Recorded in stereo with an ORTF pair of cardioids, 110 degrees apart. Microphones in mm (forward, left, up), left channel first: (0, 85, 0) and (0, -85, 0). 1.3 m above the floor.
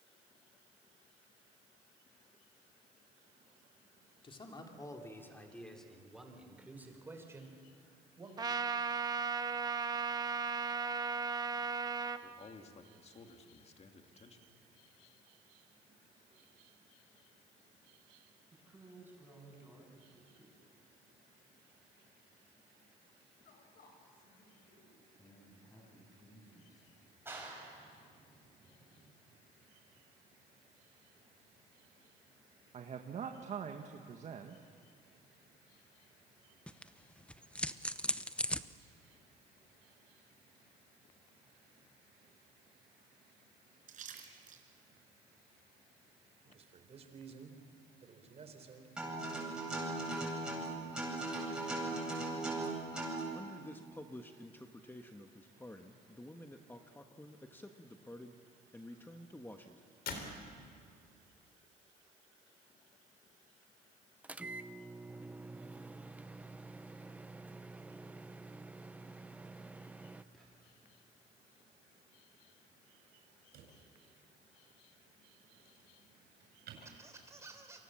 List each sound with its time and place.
4.2 s a man speaking: 30° left, 3 m; by 8.3 s 25° right, 5.5 m
8.4 s a trumpet: 25° right, 1.1 m
12.2 s a man speaking: 40° left, 2.5 m
18.5 s a woman speaking: 10° right, 8.5 m
23.4 s a woman speaking: 60° left, 7.5 m
25.2 s a man speaking: 20° left, 9 m
27.2 s a clap: 15° right, 6.5 m
32.7 s a man speaking: 45° right, 1.7 m
36.7 s tearing paper: 5° left, 0.8 m
43.9 s a splash: 50° right, 4 m
46.4 s a man speaking: 40° right, 4.5 m
49.0 s a guitar: 5° right, 8.5 m
53.3 s a man speaking: 10° left, 1.3 m
60.1 s a door slam: 65° left, 4 m
64.2 s a microwave: 10° right, 0.8 m
70.3 s whispering: straight ahead, 3.5 m
73.5 s a drawer: 65° right, 8.5 m
76.8 s a squeak: 15° right, 3 m